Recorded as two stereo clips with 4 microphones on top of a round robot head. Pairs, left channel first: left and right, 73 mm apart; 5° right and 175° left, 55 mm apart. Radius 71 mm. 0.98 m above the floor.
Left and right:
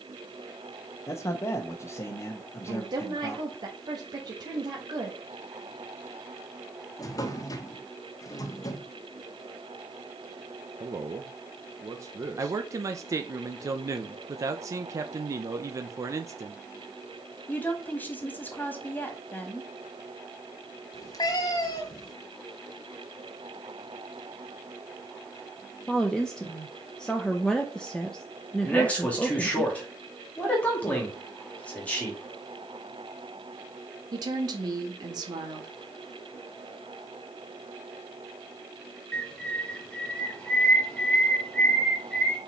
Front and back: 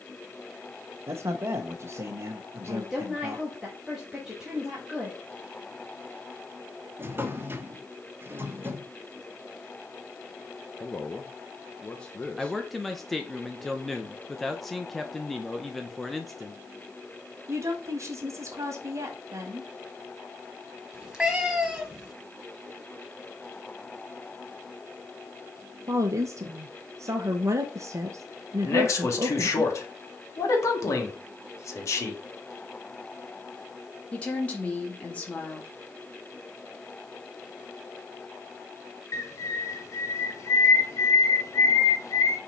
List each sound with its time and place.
1.1 s a man speaking: 140° left, 0.8 m
2.7 s a woman speaking: 100° right, 1.4 m
7.0 s a drawer: 125° left, 0.9 m
10.8 s a man speaking: 65° right, 0.7 m
12.4 s a man speaking: 90° right, 0.7 m
17.5 s a woman speaking: 155° left, 1.7 m
20.9 s a cat meowing: 105° left, 1.1 m
25.9 s a woman speaking: 170° left, 0.9 m
28.6 s a man speaking: 20° left, 2.5 m
34.1 s a woman speaking: 70° right, 1.8 m
39.1 s a bird: 15° left, 1.0 m